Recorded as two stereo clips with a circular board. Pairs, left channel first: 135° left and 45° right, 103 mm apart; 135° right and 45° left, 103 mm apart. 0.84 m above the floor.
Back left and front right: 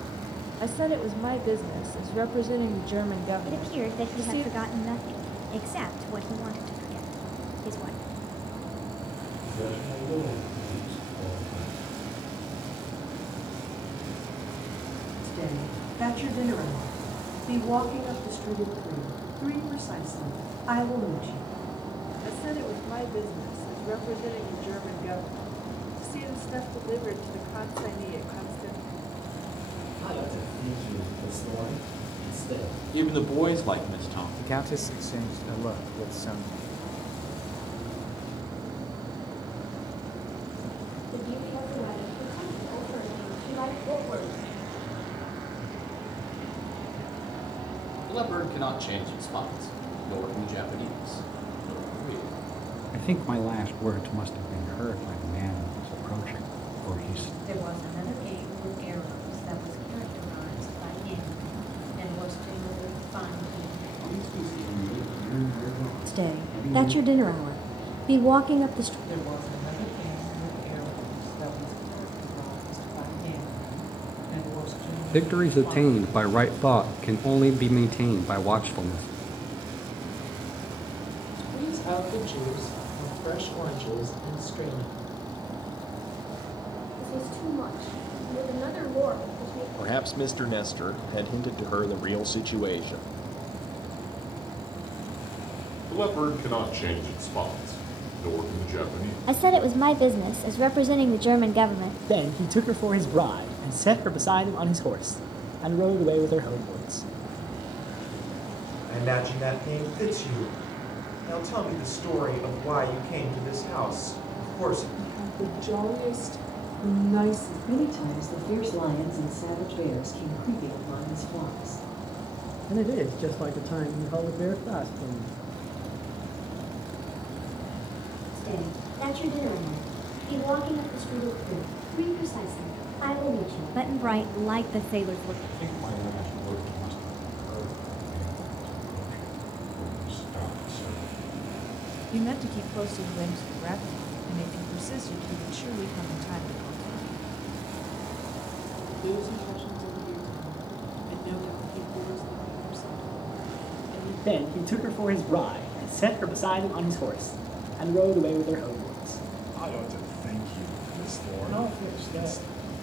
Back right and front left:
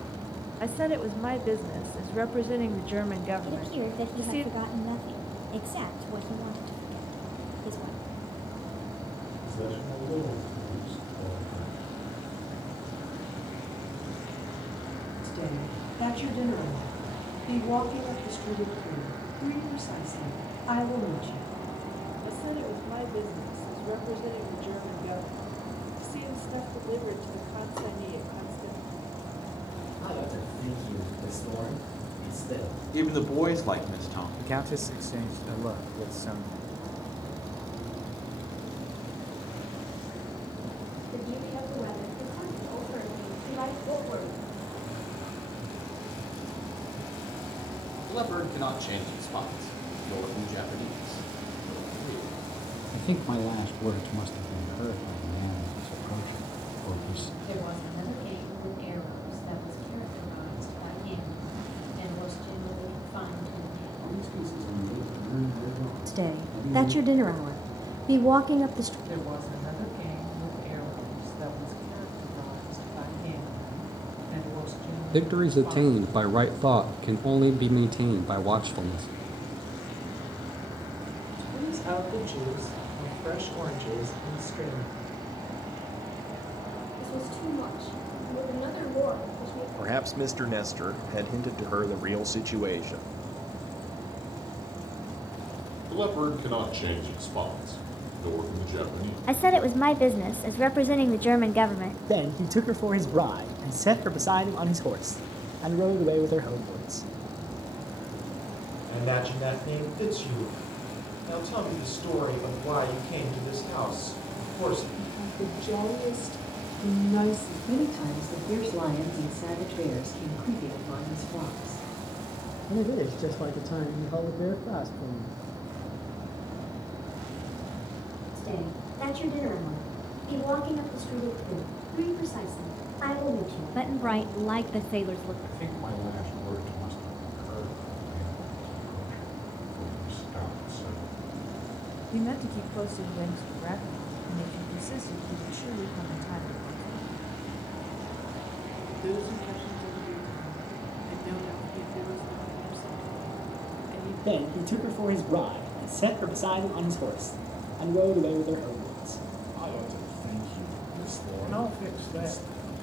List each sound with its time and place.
0.6 s a woman speaking: 25° right, 0.7 m
3.5 s a woman speaking: 35° left, 1.0 m
9.4 s a man speaking: 115° right, 5.5 m
15.2 s a woman speaking: 115° right, 2.5 m
22.2 s a woman speaking: 65° left, 1.6 m
27.8 s chopping: straight behind, 4.5 m
30.0 s a man speaking: 75° right, 3.5 m
32.9 s a woman speaking: 170° left, 1.4 m
34.4 s a man speaking: 95° left, 0.6 m
41.1 s a woman speaking: 155° left, 4 m
43.9 s a man speaking: 120° right, 5 m
48.1 s a man speaking: 175° left, 2.5 m
52.9 s a man speaking: 150° right, 0.9 m
57.5 s a woman speaking: 125° right, 4.5 m
64.0 s a man speaking: 60° left, 2 m
66.1 s a woman speaking: 5° right, 1.0 m
69.1 s a woman speaking: 110° left, 3.5 m
75.1 s a man speaking: 65° left, 0.5 m
81.4 s a woman speaking: 110° left, 2.5 m
87.0 s a woman speaking: 120° right, 5 m
89.8 s a man speaking: 100° left, 0.6 m
95.9 s a man speaking: 75° left, 2.0 m
99.3 s a woman speaking: 65° right, 0.6 m
102.1 s a man speaking: 5° right, 0.7 m
108.9 s a man speaking: 165° right, 3.5 m
115.0 s a woman speaking: 100° right, 2.5 m
117.7 s a woman speaking: 145° left, 1.5 m
122.7 s a man speaking: 155° right, 0.7 m
128.3 s a woman speaking: 170° left, 4.5 m
133.8 s a woman speaking: 85° right, 0.7 m
135.4 s a man speaking: 155° left, 5 m
142.1 s a woman speaking: 130° right, 1.0 m
149.0 s a woman speaking: 120° left, 1.7 m
154.2 s a man speaking: 60° left, 1.3 m
159.6 s a man speaking: 55° left, 1.7 m
161.4 s a man speaking: 60° right, 2.5 m